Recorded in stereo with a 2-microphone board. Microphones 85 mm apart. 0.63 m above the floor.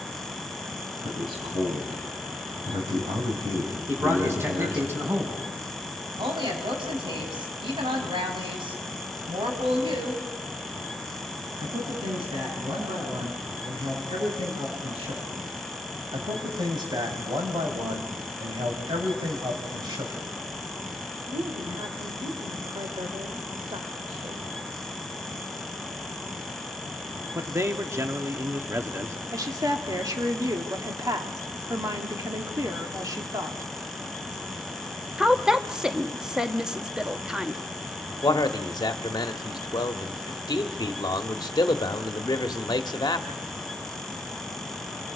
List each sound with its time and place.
1.0 s a man speaking: 70° right (ahead or behind), 4.5 m
3.9 s a man speaking: 30° right (ahead or behind), 4.5 m
6.2 s a woman speaking: 70° right (ahead or behind), 4.5 m
11.6 s a man speaking: 80° right, 6 m
16.1 s a man speaking: 60° right (ahead or behind), 4.5 m
21.3 s a woman speaking: 70° right (ahead or behind), 1.9 m
27.4 s a man speaking: 35° right (ahead or behind), 0.8 m
29.3 s a woman speaking: 45° right (ahead or behind), 1.7 m
35.2 s a woman speaking: 5° right (ahead or behind), 0.8 m
38.2 s a man speaking: 55° left (ahead or behind), 1.2 m